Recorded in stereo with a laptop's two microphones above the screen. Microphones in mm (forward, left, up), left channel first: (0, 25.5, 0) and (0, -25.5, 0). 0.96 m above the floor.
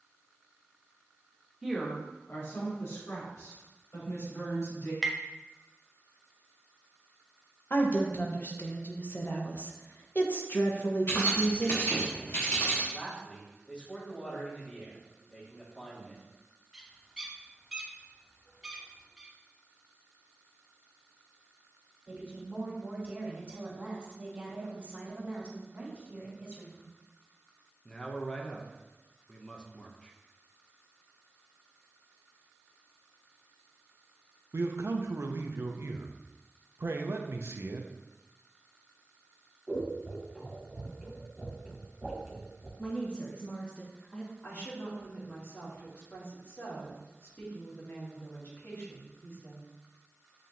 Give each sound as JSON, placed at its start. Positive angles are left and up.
{"t": 1.6, "sound": "a woman speaking", "side_deg": -10, "distance_m": 0.8}
{"t": 5.0, "sound": "tapping", "side_deg": 10, "distance_m": 0.6}
{"t": 7.7, "sound": "a woman speaking", "side_deg": 45, "distance_m": 0.7}
{"t": 11.1, "sound": "keys jangling", "side_deg": 55, "distance_m": 1.2}
{"t": 12.9, "sound": "a man speaking", "side_deg": 20, "distance_m": 1.2}
{"t": 16.7, "sound": "a bird", "side_deg": -15, "distance_m": 1.1}
{"t": 22.1, "sound": "a woman speaking", "side_deg": -35, "distance_m": 1.8}
{"t": 27.9, "sound": "a man speaking", "side_deg": 20, "distance_m": 0.6}
{"t": 34.5, "sound": "a man speaking", "side_deg": -60, "distance_m": 0.6}
{"t": 39.7, "sound": "scissors", "side_deg": 0, "distance_m": 1.2}
{"t": 42.8, "sound": "a woman speaking", "side_deg": 20, "distance_m": 0.8}
{"t": 44.4, "sound": "a woman speaking", "side_deg": 50, "distance_m": 1.3}